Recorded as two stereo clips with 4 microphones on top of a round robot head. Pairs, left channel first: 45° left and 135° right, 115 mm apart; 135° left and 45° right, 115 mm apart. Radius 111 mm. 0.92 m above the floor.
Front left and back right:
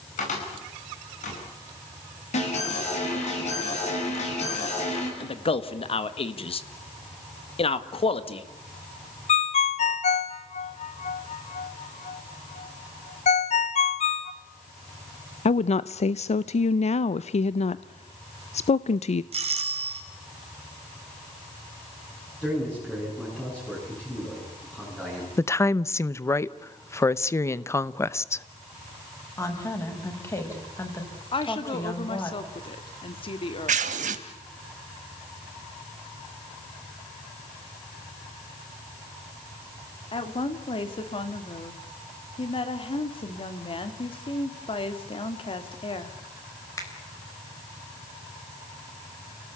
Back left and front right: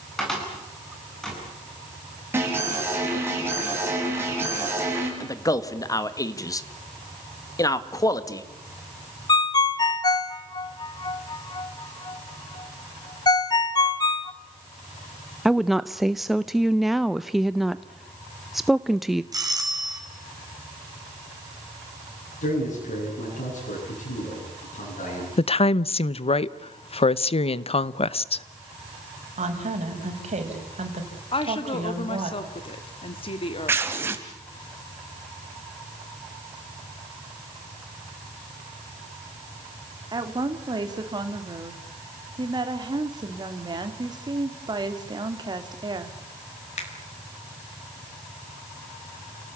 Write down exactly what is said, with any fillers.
And the gulf in our ages, in our quality. I would not say so to you now if he had not spoken to you. During this period, my thoughts were continued on Diana. The time seemed ripe for Assyrian conquest. On Hannah and Kate and the I shall go over myself with it and see the earth. At one place upon the road, he met a handsome young man who seemed by his downcast air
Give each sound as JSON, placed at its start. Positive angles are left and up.
{"t": 0.2, "sound": "a cupboard door", "azimuth_deg": 45, "distance_m": 10.0}
{"t": 2.3, "sound": "an alarm", "azimuth_deg": 25, "distance_m": 9.0}
{"t": 5.2, "sound": "a man speaking", "azimuth_deg": 75, "distance_m": 1.8}
{"t": 9.3, "sound": "a ringtone", "azimuth_deg": 75, "distance_m": 1.0}
{"t": 15.4, "sound": "a woman speaking", "azimuth_deg": 40, "distance_m": 0.7}
{"t": 19.3, "sound": "a doorbell", "azimuth_deg": -105, "distance_m": 5.0}
{"t": 22.4, "sound": "a man speaking", "azimuth_deg": 125, "distance_m": 9.5}
{"t": 25.4, "sound": "a woman speaking", "azimuth_deg": 110, "distance_m": 0.8}
{"t": 29.4, "sound": "a woman speaking", "azimuth_deg": -20, "distance_m": 5.5}
{"t": 31.3, "sound": "a woman speaking", "azimuth_deg": 90, "distance_m": 2.0}
{"t": 33.7, "sound": "tearing paper", "azimuth_deg": -120, "distance_m": 1.5}
{"t": 40.1, "sound": "a woman speaking", "azimuth_deg": 5, "distance_m": 3.0}
{"t": 46.8, "sound": "a finger snap", "azimuth_deg": 110, "distance_m": 4.0}